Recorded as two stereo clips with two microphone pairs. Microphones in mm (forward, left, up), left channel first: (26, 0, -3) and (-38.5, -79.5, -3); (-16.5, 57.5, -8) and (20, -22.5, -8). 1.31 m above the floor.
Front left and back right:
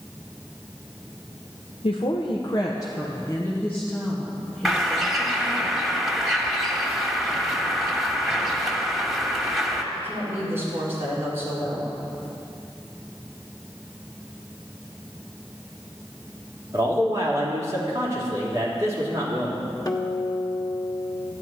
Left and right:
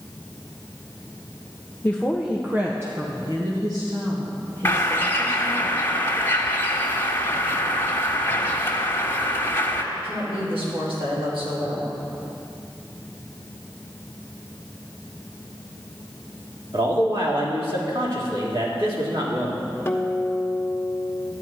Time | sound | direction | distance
1.8 | a woman speaking | 50° left | 0.7 m
4.7 | a bird | 150° left | 1.2 m
9.9 | a woman speaking | 60° right | 4.5 m
16.7 | a man speaking | 70° right | 3.5 m
19.9 | a guitar | 70° left | 1.1 m